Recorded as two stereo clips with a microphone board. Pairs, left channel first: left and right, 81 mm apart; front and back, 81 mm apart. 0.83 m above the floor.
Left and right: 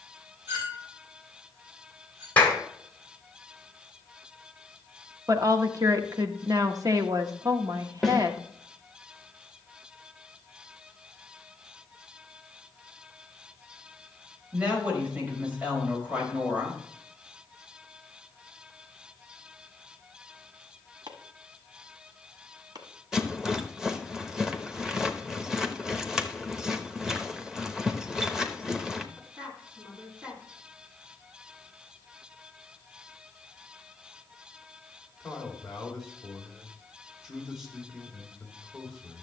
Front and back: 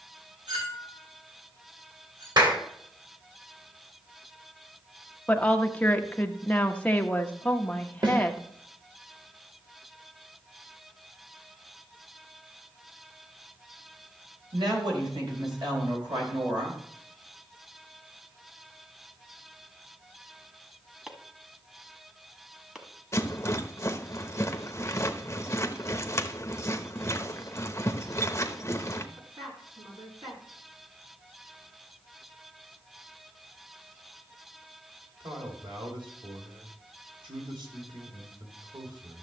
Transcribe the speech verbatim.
But all the curate could now say was, "Oh, my head." Now what do you think of Miss Eleanor? Cried Nora. Kyle bowed his forehead, drew the sleeping infant closer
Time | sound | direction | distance
0.5 | a clink | 150° right | 6.5 m
2.4 | a clap | 160° left | 2.5 m
5.3 | a woman speaking | 65° right | 1.0 m
8.0 | a snare drum | straight behind | 1.5 m
14.5 | a woman speaking | 160° right | 4 m
21.1 | chopping | 95° right | 1.1 m
23.1 | a rattle | 10° right | 0.9 m
29.2 | a woman speaking | 165° right | 6 m
35.2 | a man speaking | 175° right | 2.5 m